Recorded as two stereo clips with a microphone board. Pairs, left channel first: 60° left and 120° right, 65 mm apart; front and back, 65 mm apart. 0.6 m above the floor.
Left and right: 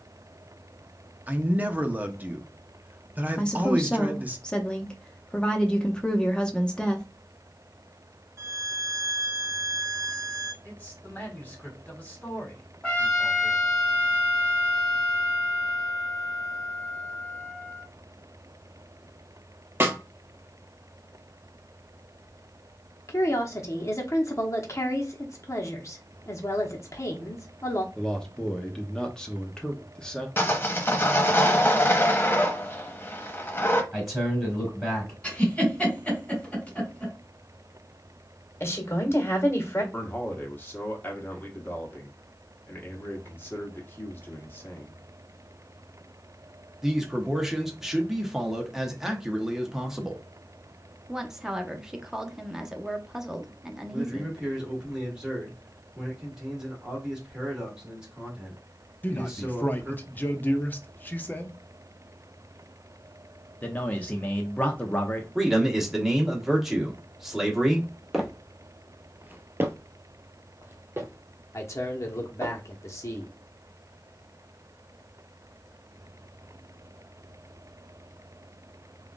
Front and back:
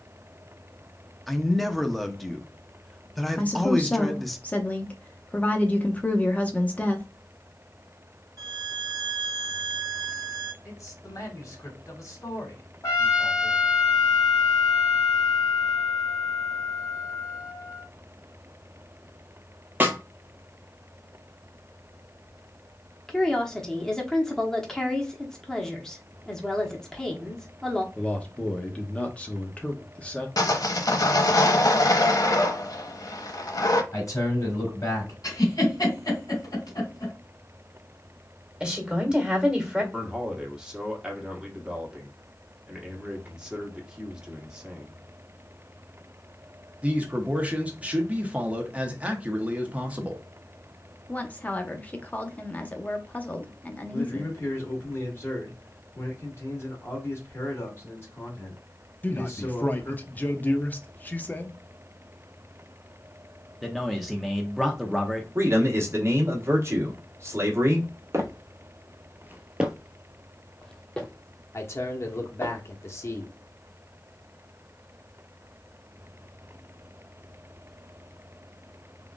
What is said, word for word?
I never loved you, but I've I suppose always so, tried to... said Link, provided you can prove your husband's death. It's the manuscript of a story, he faltered. Curiosity is a principle that carries its pleasures, as well as its pains, along. The lost boy did not so interpret the sentence. I turned and looked back. Is she going to have any friends? Her holiday was so evidently developing, and Avery had considered that he was doing the same. These proportions should be followed as accurately as possible. Once, however, she called him, as it were, puzzled and uneasy. The dream appears openly absurd when it contains an obvious paradox in its content. Do not be so frightened, Joe dearest, she said. The noise he made brought the robber. Freedom is the name of virtue. Slavery. I turned and looked back at the sea.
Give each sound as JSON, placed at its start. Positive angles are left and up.
{"t": 1.3, "sound": "a man speaking", "azimuth_deg": -85, "distance_m": 0.6}
{"t": 3.4, "sound": "a woman speaking", "azimuth_deg": 10, "distance_m": 0.6}
{"t": 8.4, "sound": "a violin", "azimuth_deg": -170, "distance_m": 0.6}
{"t": 10.6, "sound": "a man speaking", "azimuth_deg": 0, "distance_m": 1.9}
{"t": 12.8, "sound": "a trumpet", "azimuth_deg": -15, "distance_m": 2.5}
{"t": 19.8, "sound": "a snare drum", "azimuth_deg": -140, "distance_m": 0.7}
{"t": 23.1, "sound": "a woman speaking", "azimuth_deg": 80, "distance_m": 1.0}
{"t": 27.9, "sound": "a man speaking", "azimuth_deg": 5, "distance_m": 0.8}
{"t": 30.4, "sound": "sawing", "azimuth_deg": 5, "distance_m": 0.7}
{"t": 33.9, "sound": "a man speaking", "azimuth_deg": -25, "distance_m": 2.0}
{"t": 35.2, "sound": "a giggle", "azimuth_deg": -10, "distance_m": 2.5}
{"t": 38.6, "sound": "a woman speaking", "azimuth_deg": 105, "distance_m": 1.4}
{"t": 39.9, "sound": "a man speaking", "azimuth_deg": 105, "distance_m": 1.2}
{"t": 46.8, "sound": "a man speaking", "azimuth_deg": 165, "distance_m": 0.8}
{"t": 51.1, "sound": "a woman speaking", "azimuth_deg": -45, "distance_m": 0.6}
{"t": 53.9, "sound": "a man speaking", "azimuth_deg": -45, "distance_m": 1.8}
{"t": 59.0, "sound": "a man speaking", "azimuth_deg": 30, "distance_m": 0.6}
{"t": 63.6, "sound": "a man speaking", "azimuth_deg": 95, "distance_m": 0.6}
{"t": 65.3, "sound": "a man speaking", "azimuth_deg": 155, "distance_m": 1.2}
{"t": 68.1, "sound": "footsteps", "azimuth_deg": 150, "distance_m": 0.9}
{"t": 71.5, "sound": "a man speaking", "azimuth_deg": 35, "distance_m": 0.9}